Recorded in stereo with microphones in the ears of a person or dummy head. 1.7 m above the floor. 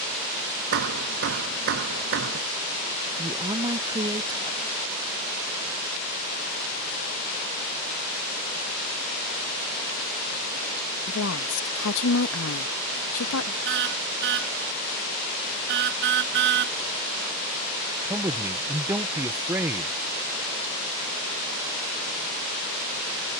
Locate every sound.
0.7 s hammering: 60° right (ahead or behind)
3.2 s a woman speaking: 20° right (ahead or behind)
11.1 s a woman speaking: 75° left (ahead or behind)
13.7 s a car horn: 60° right (ahead or behind)
18.1 s a man speaking: 15° right (ahead or behind)